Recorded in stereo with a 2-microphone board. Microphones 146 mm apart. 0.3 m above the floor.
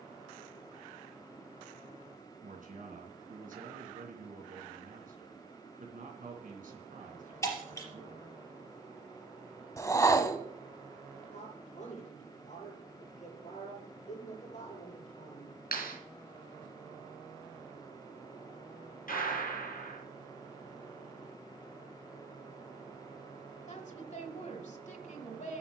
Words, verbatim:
Morgiana, who was always ready to obey the master, could not help being surprised at his behavior. Not funny. Water get far up, even at the bottom of the pond. That's what they were, sticking away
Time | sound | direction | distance
2.4 | a man speaking | 70° right (ahead or behind) | 3 m
7.4 | breaking glass | 20° left (ahead or behind) | 4.5 m
9.8 | a whoosh | 20° left (ahead or behind) | 0.7 m
11.3 | a man speaking | 50° left (ahead or behind) | 7.5 m
15.7 | a clap | 75° left (ahead or behind) | 5 m
19.1 | a gunshot | 75° left (ahead or behind) | 6 m
23.7 | a woman speaking | 55° left (ahead or behind) | 1.8 m